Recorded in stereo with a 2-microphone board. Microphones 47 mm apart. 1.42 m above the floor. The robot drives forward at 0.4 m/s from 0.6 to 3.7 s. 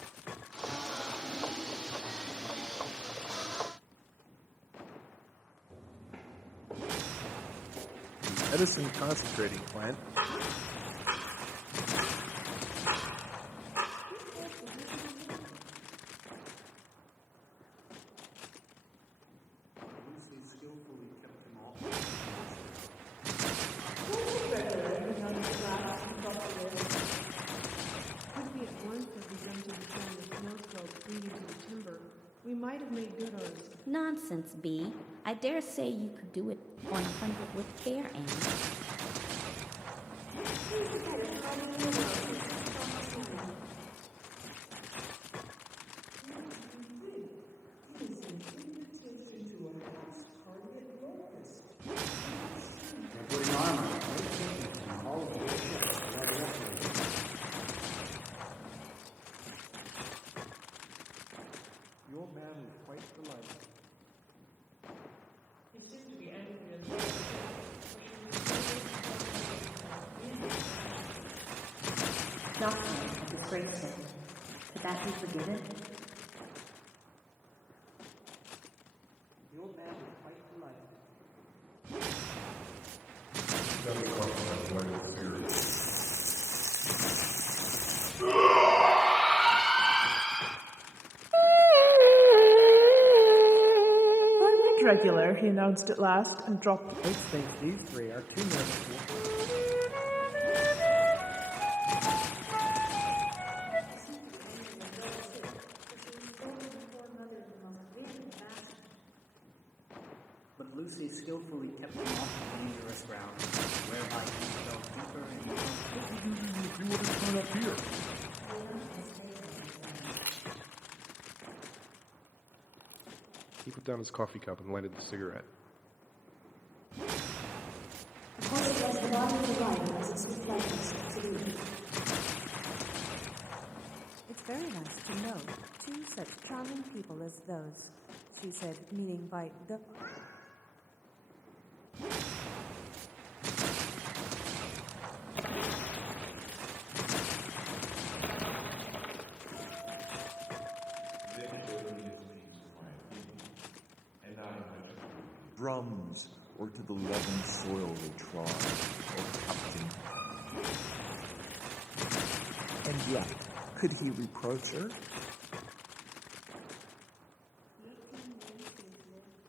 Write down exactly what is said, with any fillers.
Medicine concentrating plant. We might have made good on it. Nonsense, Bee. I dare say you could do it one hundred with care, Anne. The old man was quite delighted. He seemed to be angry and Doctor had disgraced him. Could that be forgiven? The old man was quite delighted. That was caught by a light of fear. Regular, he announced at last, and dropped. I think these three are too nervous. But Lucy skillfully kept them off the dangerous ground, whereby he fell deeper and deeper. What would you do if you would have gone up here? He put down his coffee cup and lighted the cigarette. Of course, it was the body of the light as its reflections to you. It's very nice to know two such charming people as those, she said, meaning by the... Drums, or to the leavened soil they trod, or captain. And yet, could he reproach her?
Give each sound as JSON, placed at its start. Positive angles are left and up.
{"t": 5.7, "sound": "footsteps", "side_deg": 10, "distance_m": 5.5}
{"t": 8.3, "sound": "a man speaking", "side_deg": -60, "distance_m": 0.7}
{"t": 10.2, "sound": "ticking", "side_deg": -55, "distance_m": 3.0}
{"t": 14.1, "sound": "a woman speaking", "side_deg": -15, "distance_m": 4.5}
{"t": 19.8, "sound": "a man speaking", "side_deg": 70, "distance_m": 4.0}
{"t": 24.1, "sound": "a woman speaking", "side_deg": 40, "distance_m": 5.0}
{"t": 28.3, "sound": "a woman speaking", "side_deg": -20, "distance_m": 1.9}
{"t": 33.9, "sound": "a woman speaking", "side_deg": -5, "distance_m": 0.9}
{"t": 40.7, "sound": "a woman speaking", "side_deg": -70, "distance_m": 5.5}
{"t": 46.2, "sound": "a woman speaking", "side_deg": 80, "distance_m": 6.0}
{"t": 53.1, "sound": "a man speaking", "side_deg": 45, "distance_m": 4.5}
{"t": 55.8, "sound": "crushing", "side_deg": 45, "distance_m": 3.0}
{"t": 62.1, "sound": "a man speaking", "side_deg": -65, "distance_m": 1.8}
{"t": 65.7, "sound": "a woman speaking", "side_deg": 30, "distance_m": 6.5}
{"t": 72.6, "sound": "a woman speaking", "side_deg": -50, "distance_m": 2.5}
{"t": 79.5, "sound": "a man speaking", "side_deg": -55, "distance_m": 3.5}
{"t": 83.6, "sound": "a man speaking", "side_deg": 55, "distance_m": 8.5}
{"t": 85.5, "sound": "frying", "side_deg": -75, "distance_m": 3.0}
{"t": 88.2, "sound": "a shout", "side_deg": 15, "distance_m": 2.5}
{"t": 91.3, "sound": "singing", "side_deg": -40, "distance_m": 0.5}
{"t": 94.4, "sound": "a woman speaking", "side_deg": -55, "distance_m": 1.2}
{"t": 97.0, "sound": "a man speaking", "side_deg": 45, "distance_m": 1.3}
{"t": 99.1, "sound": "a flute", "side_deg": 25, "distance_m": 1.1}
{"t": 103.9, "sound": "a woman speaking", "side_deg": 65, "distance_m": 4.5}
{"t": 110.6, "sound": "a man speaking", "side_deg": 75, "distance_m": 2.5}
{"t": 115.9, "sound": "a man speaking", "side_deg": 40, "distance_m": 1.7}
{"t": 118.4, "sound": "a woman speaking", "side_deg": 60, "distance_m": 8.5}
{"t": 120.2, "sound": "a camera shutter", "side_deg": -35, "distance_m": 2.0}
{"t": 123.7, "sound": "a man speaking", "side_deg": 20, "distance_m": 0.6}
{"t": 128.4, "sound": "a woman speaking", "side_deg": 80, "distance_m": 5.0}
{"t": 134.3, "sound": "a woman speaking", "side_deg": 55, "distance_m": 1.1}
{"t": 139.9, "sound": "a cat meowing", "side_deg": 70, "distance_m": 3.0}
{"t": 145.3, "sound": "an explosion", "side_deg": 25, "distance_m": 1.8}
{"t": 149.5, "sound": "a guitar", "side_deg": 55, "distance_m": 7.0}
{"t": 151.3, "sound": "a man speaking", "side_deg": 30, "distance_m": 8.0}
{"t": 155.6, "sound": "a man speaking", "side_deg": 80, "distance_m": 1.1}
{"t": 160.1, "sound": "a violin", "side_deg": 40, "distance_m": 5.0}
{"t": 162.8, "sound": "a woman speaking", "side_deg": 70, "distance_m": 0.7}
{"t": 167.8, "sound": "a woman speaking", "side_deg": -45, "distance_m": 3.5}